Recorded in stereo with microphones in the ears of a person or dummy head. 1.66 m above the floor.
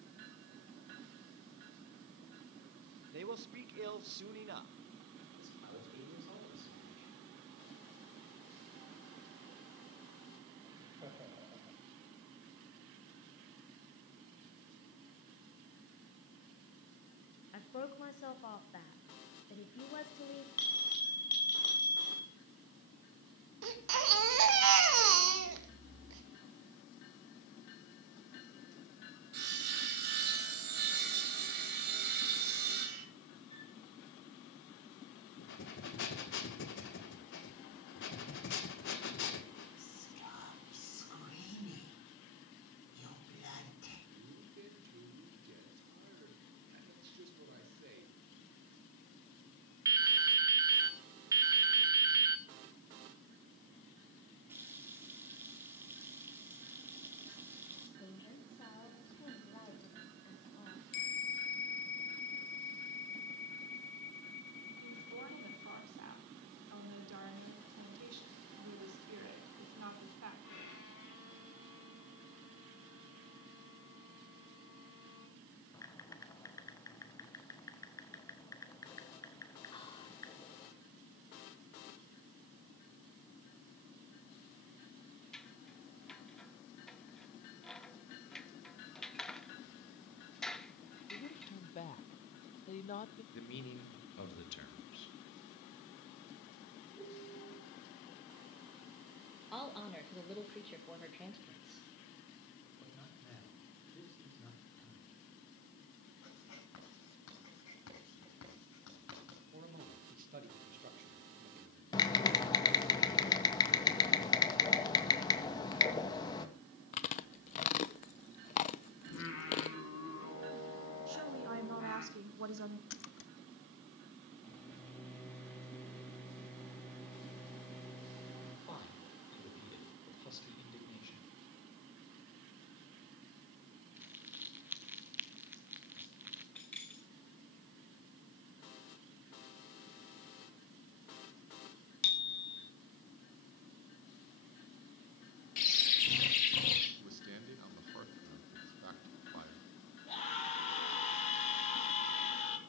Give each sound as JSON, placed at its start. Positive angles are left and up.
{"t": 3.1, "sound": "a man speaking", "side_deg": -60, "distance_m": 1.0}
{"t": 5.4, "sound": "a man speaking", "side_deg": -75, "distance_m": 5.5}
{"t": 10.7, "sound": "laughter", "side_deg": -20, "distance_m": 2.5}
{"t": 17.5, "sound": "a woman speaking", "side_deg": 35, "distance_m": 1.1}
{"t": 20.6, "sound": "a bell", "side_deg": 15, "distance_m": 4.5}
{"t": 23.6, "sound": "a baby crying", "side_deg": -70, "distance_m": 2.0}
{"t": 29.3, "sound": "sawing", "side_deg": -55, "distance_m": 3.0}
{"t": 33.5, "sound": "a flute", "side_deg": 30, "distance_m": 5.0}
{"t": 35.4, "sound": "breathing", "side_deg": 55, "distance_m": 2.5}
{"t": 39.8, "sound": "whispering", "side_deg": 60, "distance_m": 8.0}
{"t": 44.1, "sound": "a man speaking", "side_deg": -60, "distance_m": 5.0}
{"t": 49.9, "sound": "dripping", "side_deg": -20, "distance_m": 0.6}
{"t": 54.5, "sound": "a running tap", "side_deg": -15, "distance_m": 2.5}
{"t": 58.0, "sound": "a woman speaking", "side_deg": 25, "distance_m": 4.0}
{"t": 60.9, "sound": "a bell", "side_deg": 35, "distance_m": 1.5}
{"t": 64.8, "sound": "a woman speaking", "side_deg": -85, "distance_m": 5.5}
{"t": 70.4, "sound": "a violin", "side_deg": 65, "distance_m": 8.0}
{"t": 75.7, "sound": "typing on a keyboard", "side_deg": 15, "distance_m": 1.6}
{"t": 79.7, "sound": "whispering", "side_deg": 25, "distance_m": 2.5}
{"t": 85.3, "sound": "scissors", "side_deg": 0, "distance_m": 1.0}
{"t": 91.1, "sound": "a woman speaking", "side_deg": 35, "distance_m": 0.6}
{"t": 93.3, "sound": "a man speaking", "side_deg": 65, "distance_m": 2.5}
{"t": 96.9, "sound": "a piano", "side_deg": 0, "distance_m": 10.0}
{"t": 99.5, "sound": "a woman speaking", "side_deg": -5, "distance_m": 2.0}
{"t": 102.8, "sound": "a man speaking", "side_deg": 10, "distance_m": 5.5}
{"t": 106.2, "sound": "writing", "side_deg": 70, "distance_m": 9.0}
{"t": 109.5, "sound": "a man speaking", "side_deg": -50, "distance_m": 2.0}
{"t": 111.9, "sound": "typing on a keyboard", "side_deg": 20, "distance_m": 1.9}
{"t": 116.9, "sound": "chewing", "side_deg": 35, "distance_m": 0.7}
{"t": 119.1, "sound": "singing", "side_deg": 70, "distance_m": 8.5}
{"t": 121.1, "sound": "a woman speaking", "side_deg": -70, "distance_m": 2.0}
{"t": 122.9, "sound": "a splash", "side_deg": 60, "distance_m": 0.6}
{"t": 124.4, "sound": "a microwave", "side_deg": 10, "distance_m": 2.0}
{"t": 128.7, "sound": "a woman speaking", "side_deg": 20, "distance_m": 5.5}
{"t": 134.0, "sound": "crumpling", "side_deg": -15, "distance_m": 0.7}
{"t": 136.6, "sound": "keys jangling", "side_deg": 5, "distance_m": 1.8}
{"t": 142.0, "sound": "a bicycle bell", "side_deg": 60, "distance_m": 4.0}
{"t": 145.6, "sound": "a bird", "side_deg": 25, "distance_m": 1.0}
{"t": 147.0, "sound": "a man speaking", "side_deg": -75, "distance_m": 1.6}
{"t": 150.1, "sound": "a scream", "side_deg": 35, "distance_m": 6.0}